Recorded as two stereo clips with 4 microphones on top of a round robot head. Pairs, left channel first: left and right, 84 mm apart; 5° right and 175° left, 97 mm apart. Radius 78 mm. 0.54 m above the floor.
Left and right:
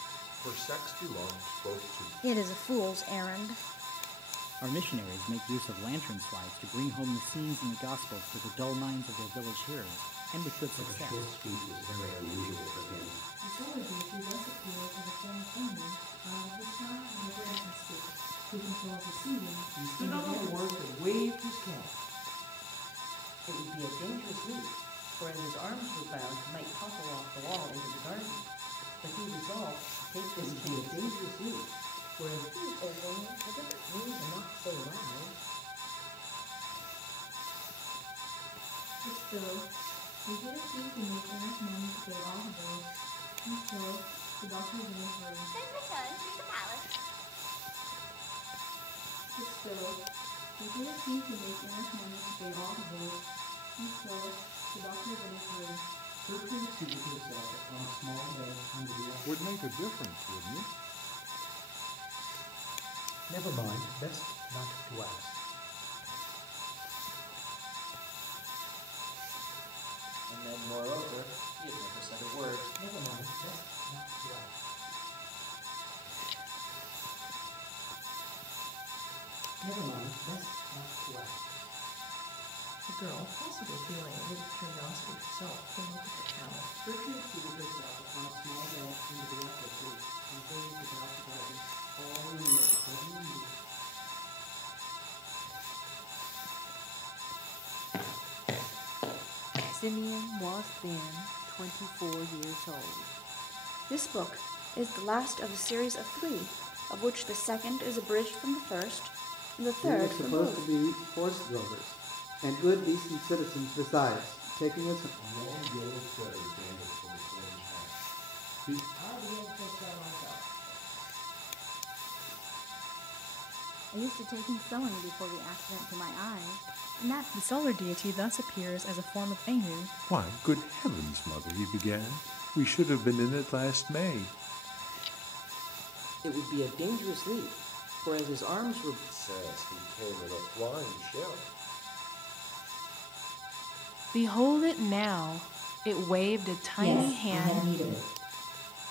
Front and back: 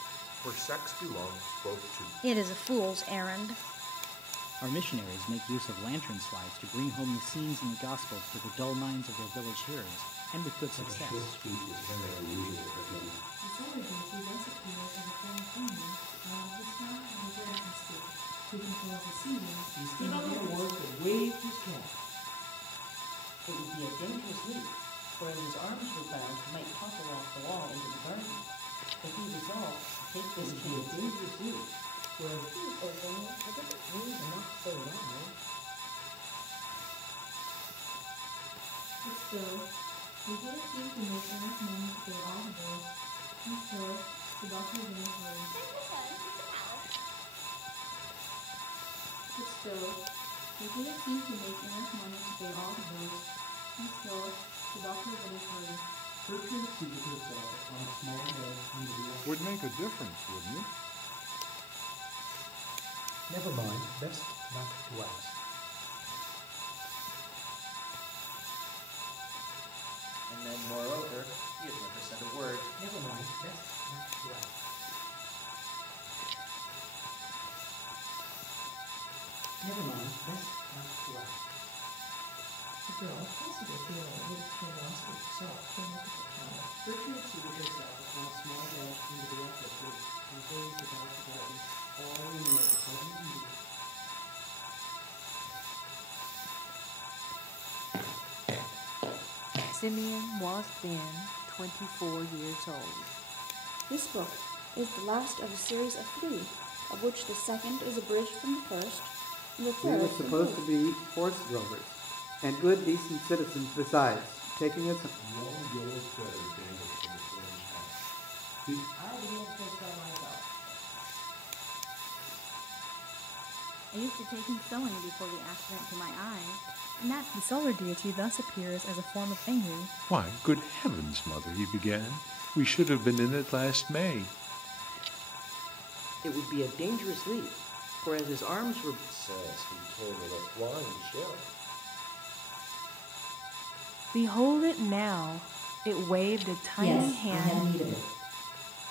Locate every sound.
0.4 s a man speaking: 50° left, 2.5 m
2.2 s a woman speaking: 95° left, 0.7 m
4.6 s a man speaking: 70° right, 0.7 m
10.8 s a man speaking: 5° right, 7.5 m
13.4 s a woman speaking: 30° right, 7.5 m
19.8 s a woman speaking: straight ahead, 6 m
23.5 s a woman speaking: 5° left, 4.5 m
30.4 s a woman speaking: 140° left, 6 m
32.5 s a woman speaking: 135° left, 3 m
39.0 s a woman speaking: 135° left, 6 m
45.5 s a woman speaking: 170° left, 4 m
49.4 s a woman speaking: 40° left, 6 m
56.3 s a woman speaking: 60° right, 5 m
59.2 s a man speaking: 50° left, 1.4 m
63.3 s a man speaking: 130° left, 3.5 m
70.3 s a man speaking: 100° right, 4.5 m
72.8 s a man speaking: 100° left, 8.5 m
79.6 s a man speaking: 50° right, 6.5 m
82.9 s a woman speaking: 150° left, 6.5 m
86.9 s a woman speaking: 20° right, 6.5 m
92.5 s a doorbell: 140° right, 1.3 m
97.9 s footsteps: 130° left, 6.5 m; by 99.6 s 135° left, 7.5 m
99.7 s a woman speaking: 45° left, 1.0 m
103.9 s a woman speaking: 170° left, 1.6 m
109.8 s a man speaking: 55° left, 1.7 m
115.2 s a man speaking: 60° right, 9 m
119.0 s a woman speaking: 95° left, 5.5 m
123.9 s a woman speaking: 120° right, 0.9 m
127.3 s a woman speaking: 170° left, 0.9 m
130.1 s a man speaking: 65° left, 1.0 m
136.2 s a woman speaking: 85° right, 1.7 m
139.1 s a man speaking: 140° left, 3 m
144.1 s a woman speaking: 175° left, 0.8 m
146.8 s a woman speaking: 50° right, 8 m